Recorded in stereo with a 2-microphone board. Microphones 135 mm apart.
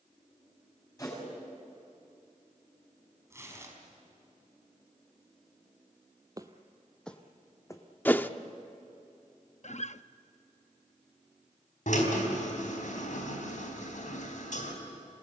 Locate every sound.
1.0 s a whoosh: 25° left (ahead or behind), 6.5 m
3.3 s tearing paper: 20° right (ahead or behind), 4.5 m
6.4 s footsteps: 30° right (ahead or behind), 1.3 m; by 7.8 s 25° left (ahead or behind), 3 m
8.1 s a whoosh: 15° left (ahead or behind), 0.7 m
9.6 s a guitar: 60° left (ahead or behind), 0.5 m
11.9 s a drill: 70° left (ahead or behind), 4.5 m